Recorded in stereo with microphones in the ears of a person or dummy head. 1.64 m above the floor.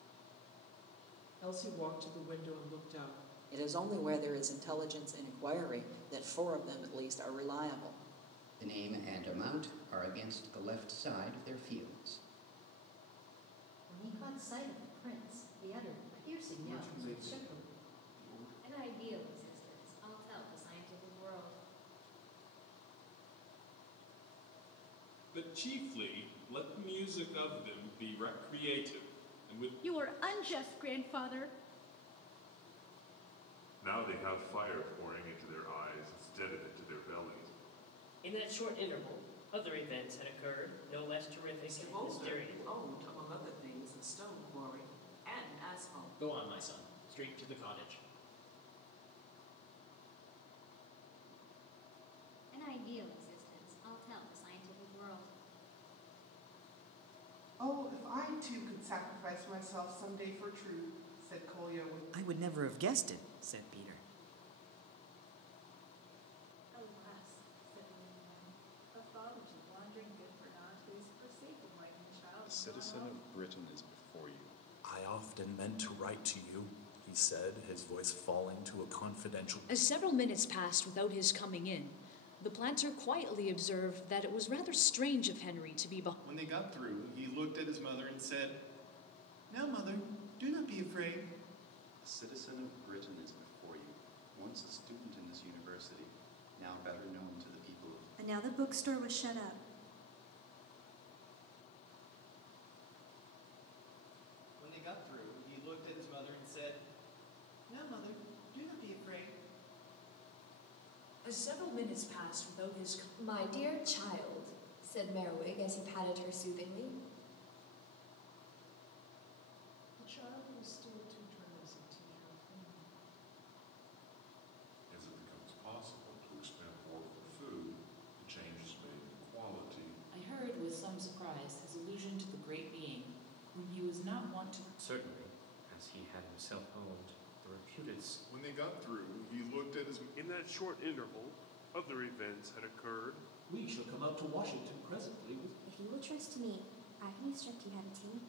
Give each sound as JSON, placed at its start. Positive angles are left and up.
{"t": 1.4, "sound": "a woman speaking", "side_deg": 45, "distance_m": 2.5}
{"t": 3.5, "sound": "a woman speaking", "side_deg": -20, "distance_m": 1.1}
{"t": 8.6, "sound": "a man speaking", "side_deg": -50, "distance_m": 1.3}
{"t": 13.9, "sound": "a woman speaking", "side_deg": -15, "distance_m": 1.7}
{"t": 16.6, "sound": "a man speaking", "side_deg": 30, "distance_m": 1.9}
{"t": 18.6, "sound": "a woman speaking", "side_deg": -5, "distance_m": 4.5}
{"t": 25.3, "sound": "a man speaking", "side_deg": 55, "distance_m": 2.0}
{"t": 29.8, "sound": "a woman speaking", "side_deg": 10, "distance_m": 0.6}
{"t": 33.8, "sound": "a man speaking", "side_deg": 20, "distance_m": 2.0}
{"t": 38.2, "sound": "a man speaking", "side_deg": 45, "distance_m": 1.7}
{"t": 41.6, "sound": "a woman speaking", "side_deg": 0, "distance_m": 3.5}
{"t": 46.2, "sound": "a man speaking", "side_deg": 85, "distance_m": 2.5}
{"t": 52.5, "sound": "a woman speaking", "side_deg": 60, "distance_m": 3.0}
{"t": 57.6, "sound": "a woman speaking", "side_deg": -15, "distance_m": 2.0}
{"t": 62.1, "sound": "a man speaking", "side_deg": -80, "distance_m": 0.6}
{"t": 66.7, "sound": "a woman speaking", "side_deg": -10, "distance_m": 3.5}
{"t": 72.5, "sound": "a man speaking", "side_deg": 35, "distance_m": 0.8}
{"t": 74.8, "sound": "a man speaking", "side_deg": 80, "distance_m": 0.8}
{"t": 79.7, "sound": "a woman speaking", "side_deg": 40, "distance_m": 0.6}
{"t": 86.2, "sound": "a man speaking", "side_deg": -85, "distance_m": 1.3}
{"t": 92.0, "sound": "a man speaking", "side_deg": -55, "distance_m": 1.5}
{"t": 98.2, "sound": "a woman speaking", "side_deg": -60, "distance_m": 0.7}
{"t": 104.6, "sound": "a man speaking", "side_deg": 30, "distance_m": 3.0}
{"t": 111.2, "sound": "a woman speaking", "side_deg": 75, "distance_m": 2.5}
{"t": 113.2, "sound": "a woman speaking", "side_deg": 60, "distance_m": 2.5}
{"t": 120.0, "sound": "a woman speaking", "side_deg": 45, "distance_m": 2.5}
{"t": 124.9, "sound": "a man speaking", "side_deg": -45, "distance_m": 3.0}
{"t": 130.1, "sound": "a woman speaking", "side_deg": -35, "distance_m": 1.2}
{"t": 134.8, "sound": "a man speaking", "side_deg": -80, "distance_m": 1.0}
{"t": 138.3, "sound": "a man speaking", "side_deg": 75, "distance_m": 1.6}
{"t": 140.2, "sound": "a man speaking", "side_deg": 20, "distance_m": 0.6}
{"t": 143.5, "sound": "a man speaking", "side_deg": -30, "distance_m": 2.5}
{"t": 145.7, "sound": "a woman speaking", "side_deg": -70, "distance_m": 0.7}